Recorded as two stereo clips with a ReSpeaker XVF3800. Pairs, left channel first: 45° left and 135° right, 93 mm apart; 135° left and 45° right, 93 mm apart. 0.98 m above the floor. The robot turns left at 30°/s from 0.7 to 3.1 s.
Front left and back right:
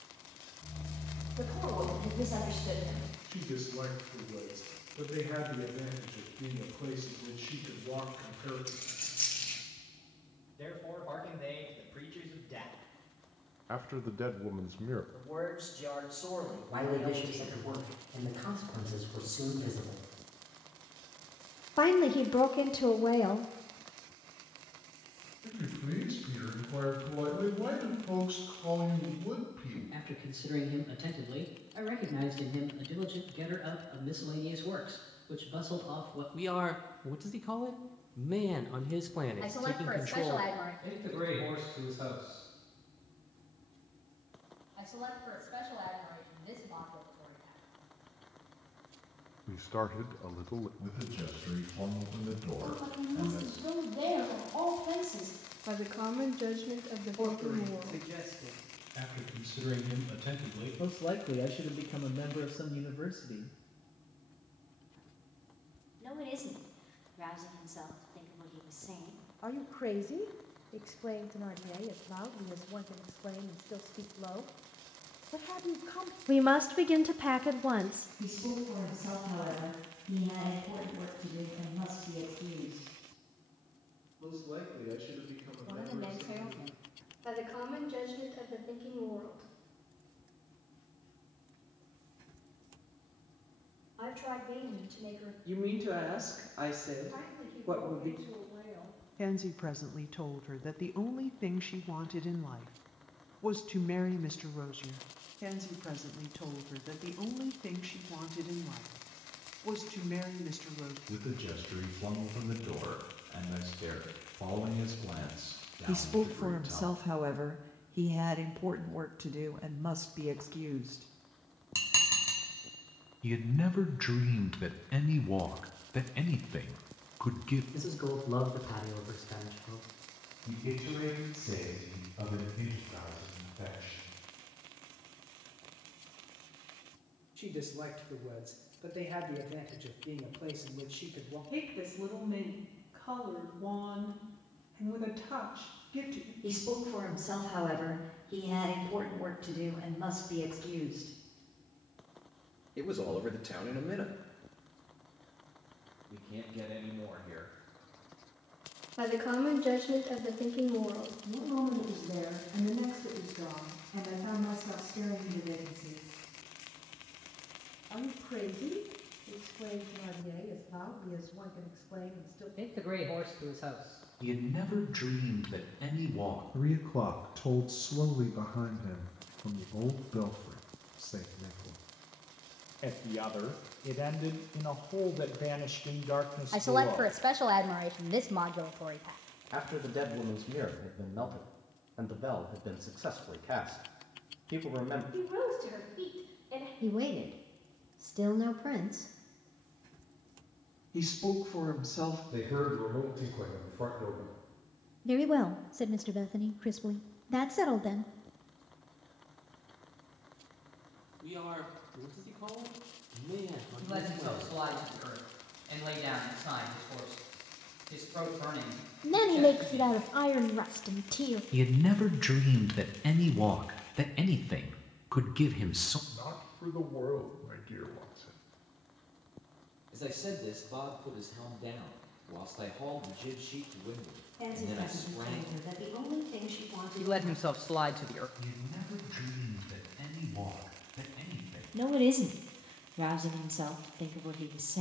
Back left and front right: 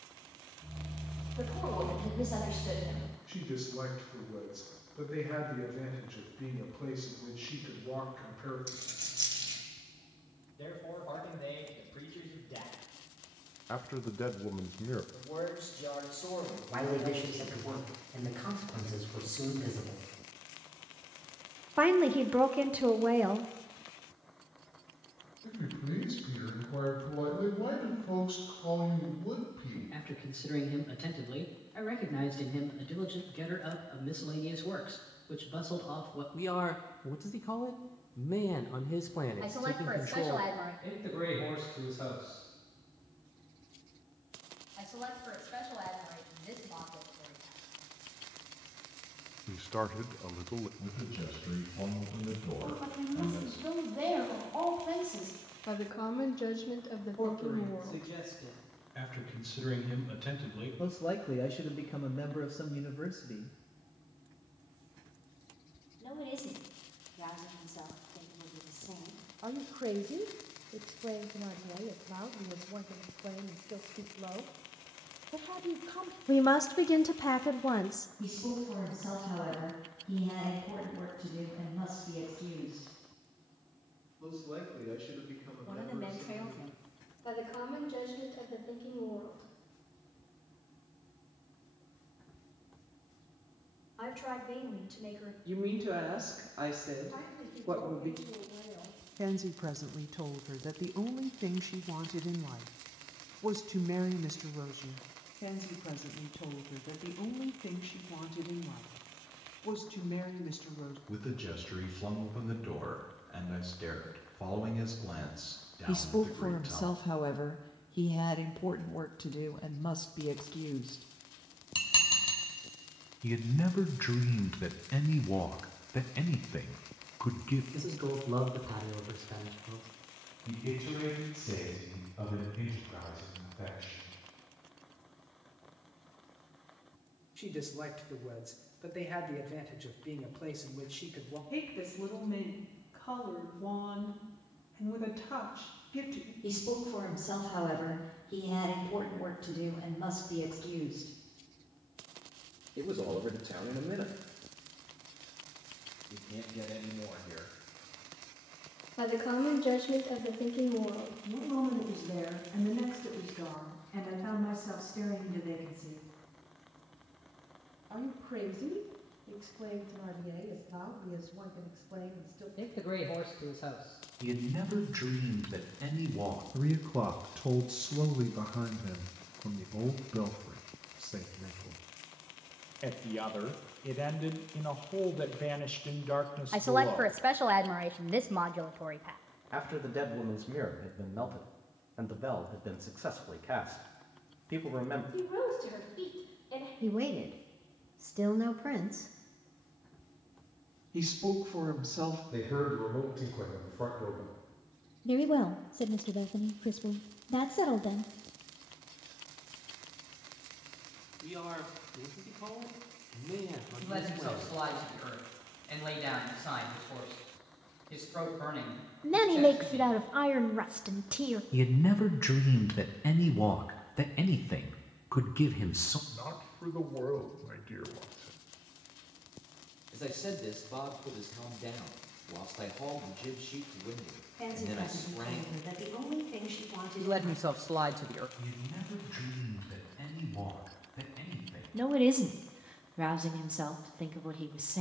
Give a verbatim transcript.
The poor woman had misunderstood him. She disliked the woods, but they had the advantage of being a place in which she could walk comparatively. Therefore hearken they to the preachers of death. After the dead woman's mirror. The words jarred sorely. Riley Bishop set to work, and the consequences were soon visible. Finally, he broke into a wail. If you please, Peter inquired politely, why do folks call you Woodpew? After considering him attentively, I recognized in him a diligent getter-up of miscellaneous works, which bustled off what we are, what does he call it? Man on his planet. I select taking for a control. Special admiration. Take the gray horse to his house. I select for a special admiration this model story. He started a little. With a gesture, he flung open the door. Oh, but we mustn't go there, of all places. By the common judgment of the Porphyry suggested. After considering him attentively. Most likely, I should have become a member of some university. No, it isn't. Rousing himself to think it would be the same. Are you crazy? Exclaimed Thénardier as loudly as one can exclaim and still speak low. What have you come? We must begin to pack at once. He spoke for himself, however. He had important work to do and must be excused. Most likely, I should have become a one member of the men trailed him. By the common judgment of the thinking world. I've tried vainly to make her. You mean to ask, I said, what will be? Pansy presently told her that the only thing she wanted in life was to marry Mister Rozier. Pansy presently told her that the only thing she wanted in life was to marry Mister Rozier. With a gesture, he flung open the door, and I stared, following his glance. He spoke for himself, however. He had important work to do and must be excused. He had never dreamed that any walk, that anything, could give. Missus Gold loved the patio of her Spanish boat. The iterated safety of an enterprising affection. She disliked the woods, but they had the advantage of being a place in which she could walk. Take this little many-colored wand, and with a touch, give to. He spoke for himself, however. He had important work to do and must be excused. It was all over the town in a minute. We can't get any more here. By the common judgment of the thinking world. One moment it was there, and the next it was gone, and I found myself staring into vacancy. Are you crazy? Exclaimed Thénardier as loudly as one can exclaim and still. Take the gray horse to his house. He had never dreamed that any walk. Three o'clock tolled slowly behind him from the old belfry, Saint Nicholas. At the other, it ended in a hole that vanished in darkness. I select below. For its special admiration this modulatory path. After the dead woman's mirror had been melted, and the bell had been successfully cast, people remembered. He rose to her feet, and he waited. Still no prince. He spoke for himself. They heard the remote tinkling of the front door bell. Very well, said Mister Bethany crisply. That's settled then. We are, what does he call it? Man on his planet. He let himself slide to the earth, and lay down beside his horse, his throat burning. And then he makes it out of iron rust and tear. He had never dreamed that any walk, that anything, could give him so. Not for the world, my dear Watson. As I said this, Bob put his helm down, whilst I hauled the jib sheet to windward. Fancy and then I sprang. Her that the only thing she wanted. He let himself slide to the earth. He had never dreamed that any walk, that anything. No, it isn't. Rousing himself to think of what he was saying.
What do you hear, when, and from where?
1.4 s a woman speaking: 120° right, 6 m; by 3.1 s 170° right, 6 m
3.3 s a man speaking: 130° right, 5 m
8.7 s a dropped coin: 20° right, 1.7 m
10.6 s a man speaking: 125° left, 3 m
13.7 s a man speaking: straight behind, 0.6 m
15.1 s a man speaking: 130° left, 3.5 m
16.7 s a man speaking: 120° right, 5.5 m
21.8 s a woman speaking: 25° left, 0.8 m
25.4 s a man speaking: 160° left, 4 m
29.9 s a man speaking: 155° right, 3 m
36.3 s a man speaking: 135° left, 0.8 m
39.4 s a woman speaking: straight ahead, 1.5 m
40.8 s a man speaking: 155° right, 5.5 m
44.8 s a woman speaking: 135° right, 6.5 m
49.5 s a man speaking: 45° left, 0.6 m
50.8 s a man speaking: 170° left, 5 m
52.6 s a woman speaking: 120° right, 6.5 m
55.7 s a woman speaking: straight behind, 1.1 m
57.2 s a man speaking: 160° left, 4 m
59.0 s a man speaking: 135° right, 4 m
60.8 s a man speaking: 75° left, 0.9 m
66.0 s a woman speaking: 140° left, 3 m
69.4 s a woman speaking: 10° right, 0.9 m
76.3 s a woman speaking: 160° left, 0.6 m
78.2 s a woman speaking: 140° right, 6.5 m
84.2 s a man speaking: 125° right, 6.5 m
85.7 s a woman speaking: 155° right, 2.5 m
87.2 s a woman speaking: 150° left, 4 m
94.0 s a woman speaking: 135° right, 3 m
95.5 s a woman speaking: 85° right, 2.5 m
97.1 s a woman speaking: 175° left, 3.5 m
99.2 s a woman speaking: 20° right, 0.6 m
105.4 s a woman speaking: 140° left, 1.2 m
111.1 s a man speaking: 140° right, 3.5 m
115.9 s a woman speaking: 165° left, 0.6 m
121.8 s dishes clattering: 170° left, 1.2 m
123.2 s a man speaking: 110° left, 0.8 m
127.7 s a man speaking: 5° right, 2.5 m
130.4 s a man speaking: 150° right, 6 m
137.4 s a man speaking: 130° right, 2 m
141.5 s a woman speaking: 170° right, 2.5 m
146.4 s a woman speaking: 155° left, 3 m
152.8 s a man speaking: 45° right, 1.9 m
156.1 s a man speaking: 170° right, 1.9 m
159.0 s a woman speaking: 160° left, 2.0 m
161.2 s a woman speaking: 150° right, 7.5 m
167.9 s a woman speaking: straight ahead, 2 m
172.6 s a man speaking: 155° left, 1.0 m
174.2 s a man speaking: 5° left, 1.7 m
176.5 s a man speaking: 30° left, 0.9 m
182.8 s a man speaking: 65° left, 1.1 m
186.5 s a woman speaking: 105° right, 0.5 m
189.5 s a man speaking: 105° right, 1.3 m
195.1 s a woman speaking: 175° left, 3.5 m
196.8 s a woman speaking: 100° right, 1.1 m
200.9 s a woman speaking: 5° right, 1.6 m
202.3 s a man speaking: 130° right, 3.5 m
205.1 s a woman speaking: 140° left, 0.6 m
211.2 s a man speaking: 130° right, 1.9 m
213.8 s a man speaking: 145° right, 5 m
219.0 s a woman speaking: 30° left, 0.7 m
221.5 s a man speaking: 135° left, 0.9 m
226.1 s a man speaking: 60° left, 1.5 m
229.9 s a man speaking: 150° right, 2.5 m
234.4 s a woman speaking: 140° right, 5.5 m
237.0 s a man speaking: 25° right, 0.6 m
238.4 s a man speaking: 165° right, 6.5 m
241.7 s a woman speaking: 120° right, 1.1 m